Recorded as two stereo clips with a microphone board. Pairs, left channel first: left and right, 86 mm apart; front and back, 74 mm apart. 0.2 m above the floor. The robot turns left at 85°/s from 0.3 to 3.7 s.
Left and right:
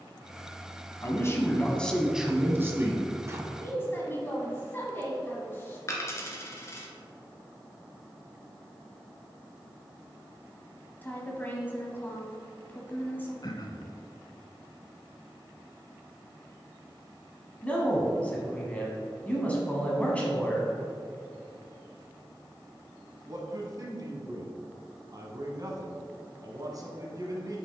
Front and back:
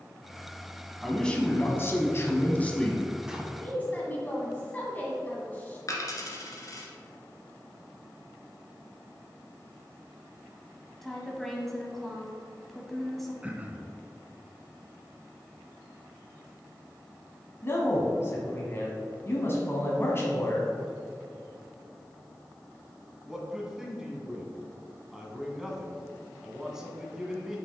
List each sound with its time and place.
1.0 s a man speaking: 85° left, 1.3 m; by 3.4 s 115° right, 1.3 m
3.5 s a woman speaking: 65° left, 1.8 m; by 5.8 s 50° left, 1.8 m
5.9 s a dropped coin: 35° left, 1.5 m
11.0 s a woman speaking: 80° left, 1.0 m
13.4 s throat clearing: 115° left, 0.7 m
17.6 s a man speaking: 25° left, 1.8 m
23.3 s a man speaking: 100° right, 1.6 m